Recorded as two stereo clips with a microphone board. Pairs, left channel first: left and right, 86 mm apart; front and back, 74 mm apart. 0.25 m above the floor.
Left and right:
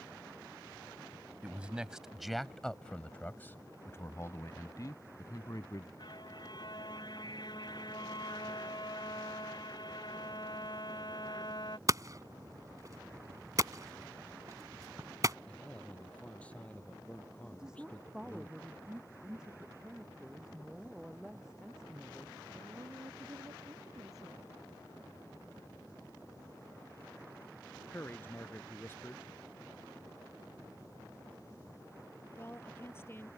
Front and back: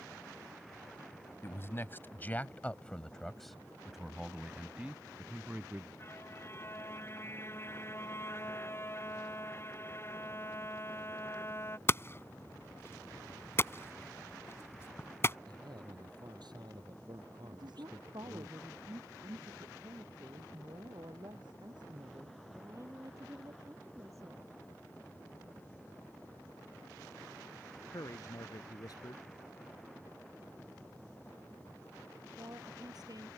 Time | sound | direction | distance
1.4 | a man speaking | 25° right | ?
6.0 | a violin | 55° left | ?
11.9 | hammering | 50° right | ?
15.4 | a man speaking | 165° left | ?
17.5 | a woman speaking | 170° right | ?
22.5 | a woman speaking | 135° right | ?
27.9 | a man speaking | 30° left | ?
32.4 | a woman speaking | 155° left | ?